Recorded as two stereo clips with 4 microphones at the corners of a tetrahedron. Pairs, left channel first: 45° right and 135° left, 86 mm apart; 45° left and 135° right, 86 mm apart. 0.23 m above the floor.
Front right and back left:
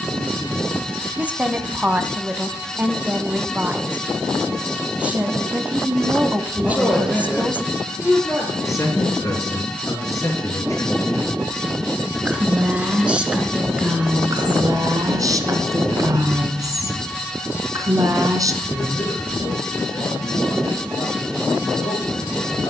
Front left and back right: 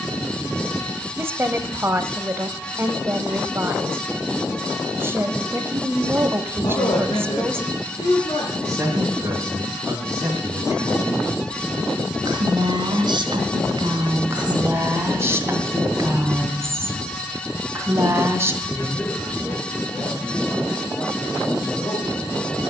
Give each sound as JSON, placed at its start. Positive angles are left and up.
{"t": 1.2, "sound": "a woman speaking", "azimuth_deg": -165, "distance_m": 1.1}
{"t": 6.6, "sound": "a woman speaking", "azimuth_deg": 35, "distance_m": 3.0}
{"t": 8.6, "sound": "a man speaking", "azimuth_deg": -80, "distance_m": 2.0}
{"t": 12.2, "sound": "a woman speaking", "azimuth_deg": -150, "distance_m": 2.5}
{"t": 14.3, "sound": "a woman speaking", "azimuth_deg": 170, "distance_m": 2.0}
{"t": 18.7, "sound": "a man speaking", "azimuth_deg": -20, "distance_m": 7.0}